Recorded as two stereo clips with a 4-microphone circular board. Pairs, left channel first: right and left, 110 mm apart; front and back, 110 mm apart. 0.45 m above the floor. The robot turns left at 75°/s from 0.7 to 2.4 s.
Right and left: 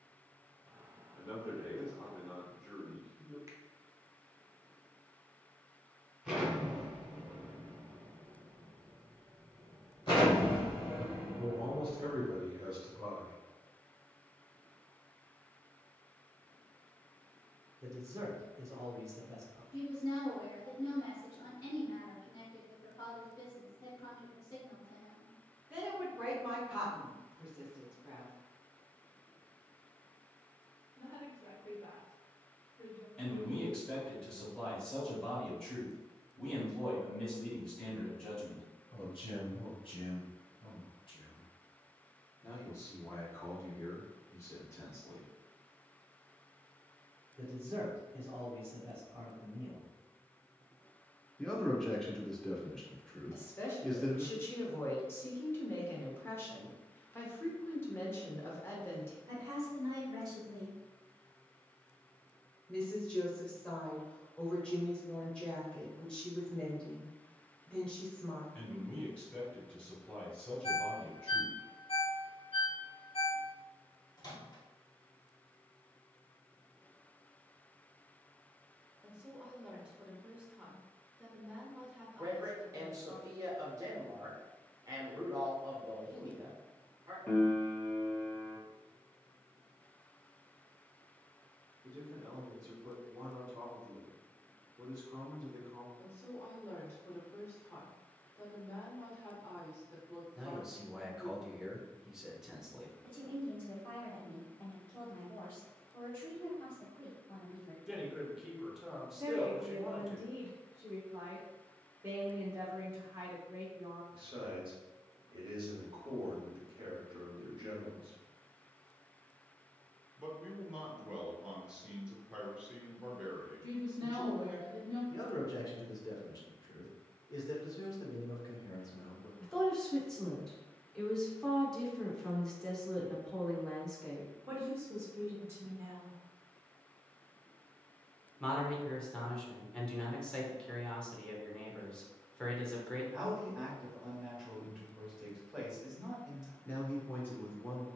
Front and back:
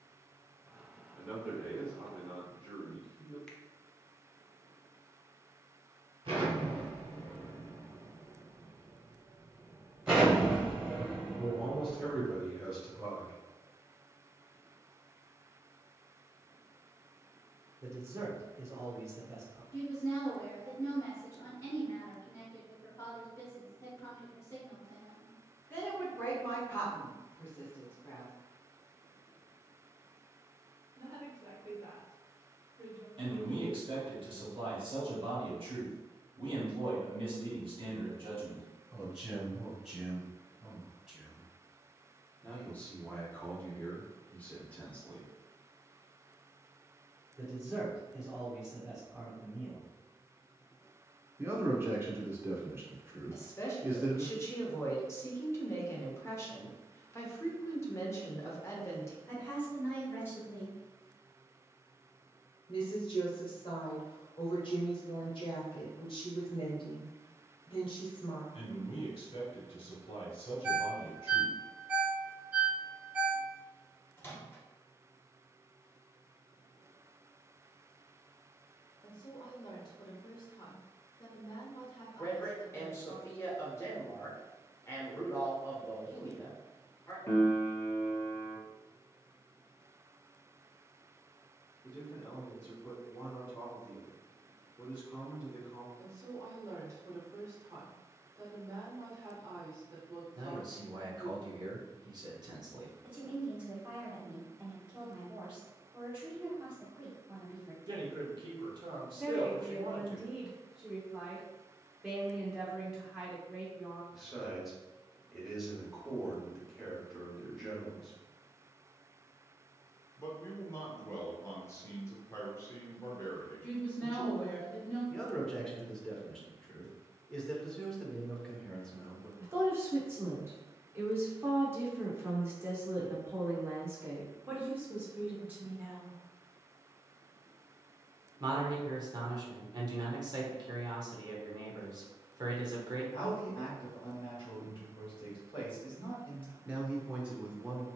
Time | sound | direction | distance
1.1 | a man speaking | 90° right | 1.1 m
3.5 | a finger snap | 75° left | 0.6 m
6.2 | an explosion | 170° left | 1.8 m
10.1 | an explosion | 100° right | 2.0 m
11.4 | a man speaking | 80° left | 1.9 m
17.8 | a man speaking | 130° left | 0.9 m
19.7 | a woman speaking | 50° right | 1.2 m
25.7 | a woman speaking | 30° left | 1.4 m
30.9 | a woman speaking | 140° right | 1.4 m
33.2 | a man speaking | 170° right | 1.7 m
38.9 | a man speaking | 100° right | 1.9 m
42.4 | a man speaking | 60° right | 1.3 m
47.4 | a man speaking | 105° left | 1.1 m
51.4 | a man speaking | 165° right | 0.8 m
53.3 | a woman speaking | 40° right | 0.9 m
59.3 | a woman speaking | 60° left | 1.8 m
62.7 | a woman speaking | 10° right | 1.5 m
68.5 | a man speaking | 10° right | 1.7 m
70.6 | a ringtone | 105° right | 0.9 m
74.2 | a microwave | 60° right | 1.1 m
79.0 | a woman speaking | 15° left | 1.0 m
82.2 | a man speaking | 50° left | 0.9 m
87.3 | a piano | 40° right | 0.9 m
91.8 | a man speaking | 55° left | 1.0 m
96.0 | a woman speaking | 140° right | 1.2 m
100.3 | a man speaking | 170° left | 0.9 m
103.0 | a woman speaking | 125° right | 1.1 m
107.9 | a man speaking | 175° left | 1.1 m
109.2 | a woman speaking | 105° left | 0.8 m
114.1 | a man speaking | 90° left | 1.3 m
120.2 | a man speaking | 20° left | 0.9 m
123.6 | a woman speaking | 65° left | 1.7 m
125.1 | a man speaking | 80° right | 0.9 m
129.4 | a woman speaking | 165° right | 0.8 m
134.5 | a woman speaking | 125° left | 1.1 m
138.4 | a man speaking | 165° right | 0.9 m
143.1 | a man speaking | 5° left | 1.4 m
146.7 | a man speaking | 125° right | 0.7 m